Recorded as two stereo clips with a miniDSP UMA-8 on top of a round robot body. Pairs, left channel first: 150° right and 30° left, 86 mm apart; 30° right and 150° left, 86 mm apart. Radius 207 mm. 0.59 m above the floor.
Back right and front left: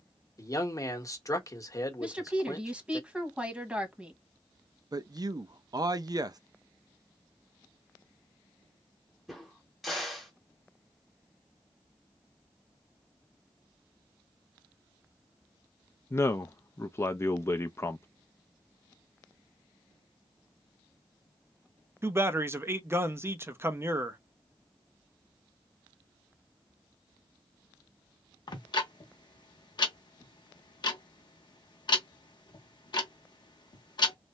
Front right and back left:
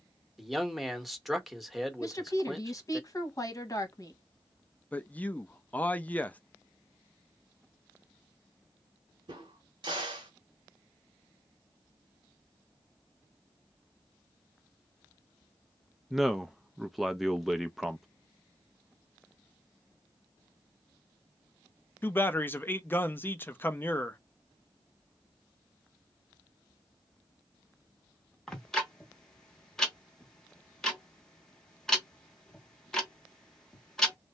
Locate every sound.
0.4 s a man speaking: 120° right, 1.2 m
2.0 s a woman speaking: 40° right, 1.4 m
4.9 s a man speaking: 35° left, 0.6 m
9.3 s a crack: 120° left, 0.5 m
16.1 s a man speaking: 120° right, 0.6 m
22.0 s a man speaking: 5° left, 0.8 m
28.5 s ticking: 115° right, 0.6 m